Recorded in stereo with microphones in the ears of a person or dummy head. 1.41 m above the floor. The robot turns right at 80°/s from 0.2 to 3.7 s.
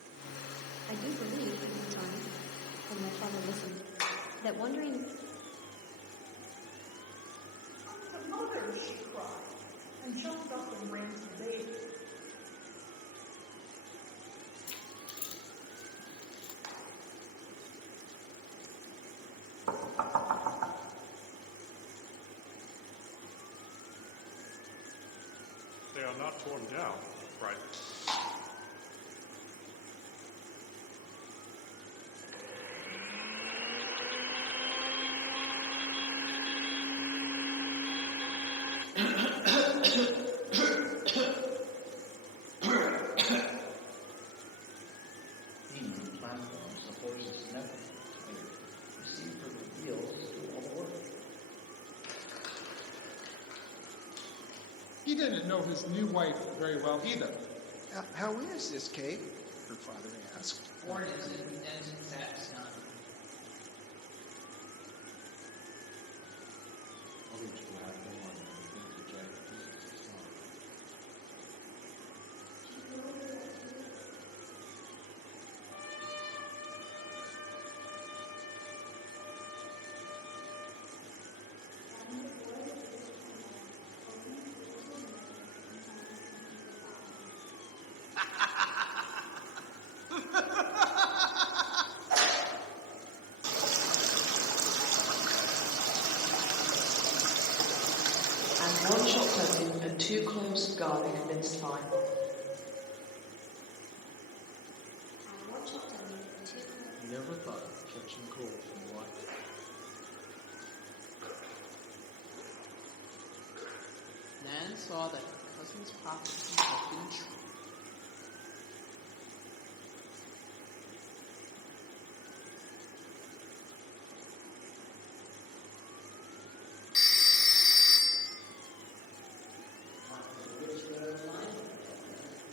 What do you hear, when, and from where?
0.9 s a woman speaking: 150° right, 0.7 m; by 5.0 s 75° left, 0.7 m
4.0 s tapping: 65° left (ahead or behind), 4 m
7.9 s a woman speaking: 20° right (ahead or behind), 1.4 m
14.7 s keys jangling: 35° left (ahead or behind), 0.5 m
16.6 s frying: 65° right (ahead or behind), 2.5 m
19.7 s knocking: 85° right, 0.7 m
25.9 s a man speaking: 50° left (ahead or behind), 0.6 m
27.7 s chewing: 5° left (ahead or behind), 2.5 m
32.2 s a blender: 15° right (ahead or behind), 0.6 m
39.0 s a cough: 40° right (ahead or behind), 0.9 m
45.7 s a man speaking: 5° left (ahead or behind), 1.3 m
52.0 s crumpling: 70° left (ahead or behind), 2 m
55.1 s a woman speaking: 60° left (ahead or behind), 0.8 m
57.9 s a man speaking: centre (ahead or behind), 0.6 m
60.8 s a man speaking: 15° left (ahead or behind), 1.7 m
67.3 s a man speaking: 25° right (ahead or behind), 1.1 m
72.6 s a woman speaking: 90° left, 3 m
75.7 s a trumpet: 75° left (ahead or behind), 1.6 m
81.9 s a woman speaking: 75° left (ahead or behind), 4 m
88.2 s laughter: 75° right (ahead or behind), 0.6 m
92.0 s a crack: 70° right (ahead or behind), 1.3 m
93.4 s dripping: 85° right, 0.8 m
98.6 s a woman speaking: centre (ahead or behind), 1.7 m
101.9 s dishes clattering: 45° right (ahead or behind), 1.8 m
105.3 s a woman speaking: 65° left (ahead or behind), 3 m
107.0 s a man speaking: centre (ahead or behind), 0.8 m
109.2 s footsteps: 55° right (ahead or behind), 2.5 m; by 113.8 s 75° right (ahead or behind), 7.5 m
114.4 s a woman speaking: 25° left (ahead or behind), 0.8 m
116.2 s chewing: 55° right (ahead or behind), 1.1 m
126.9 s a phone ringing: centre (ahead or behind), 1.5 m
130.1 s a man speaking: 65° left (ahead or behind), 3.5 m